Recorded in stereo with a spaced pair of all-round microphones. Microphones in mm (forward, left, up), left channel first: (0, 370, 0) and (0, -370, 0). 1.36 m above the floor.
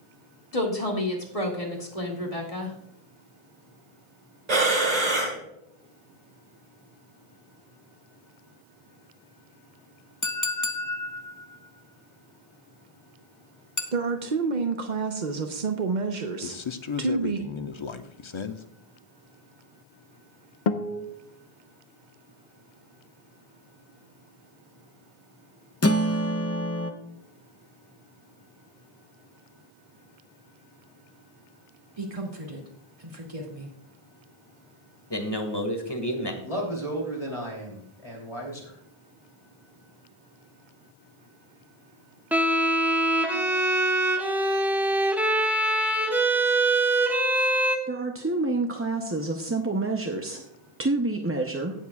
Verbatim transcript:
Don't tell me it's broken, exclaimed Rebecca. There are two main classes of simple measures. His sister is everything in his life, he says. Be comforted and forgive me. Then no motive can be met. Love is older than I am, and wiser. There are two main classes of simple measures. Two-beat measure,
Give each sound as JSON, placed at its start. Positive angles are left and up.
{"t": 0.5, "sound": "a woman speaking", "side_deg": 50, "distance_m": 2.5}
{"t": 4.5, "sound": "breathing", "side_deg": -60, "distance_m": 1.7}
{"t": 10.2, "sound": "a clink", "side_deg": 25, "distance_m": 0.9}
{"t": 13.9, "sound": "a woman speaking", "side_deg": -75, "distance_m": 0.9}
{"t": 16.4, "sound": "a man speaking", "side_deg": 45, "distance_m": 0.6}
{"t": 20.7, "sound": "a guitar", "side_deg": 75, "distance_m": 1.0}
{"t": 25.8, "sound": "a guitar", "side_deg": 20, "distance_m": 0.7}
{"t": 32.0, "sound": "a woman speaking", "side_deg": -50, "distance_m": 2.5}
{"t": 35.1, "sound": "a man speaking", "side_deg": 35, "distance_m": 1.7}
{"t": 36.4, "sound": "a man speaking", "side_deg": 50, "distance_m": 3.0}
{"t": 42.3, "sound": "a violin", "side_deg": 0, "distance_m": 1.1}
{"t": 47.9, "sound": "a woman speaking", "side_deg": -20, "distance_m": 0.6}